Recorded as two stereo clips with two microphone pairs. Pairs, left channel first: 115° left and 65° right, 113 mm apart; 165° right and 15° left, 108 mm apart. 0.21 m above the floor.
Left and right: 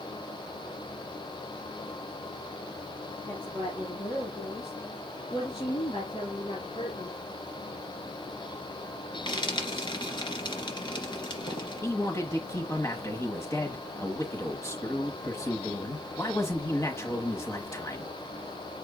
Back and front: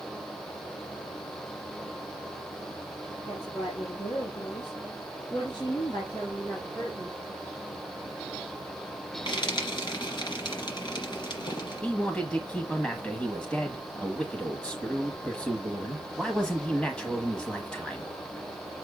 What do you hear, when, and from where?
3.3 s a woman speaking: 165° right, 4 m; by 7.2 s 125° left, 3 m
9.3 s frying: 155° left, 2.5 m
11.8 s a man speaking: 125° left, 1.0 m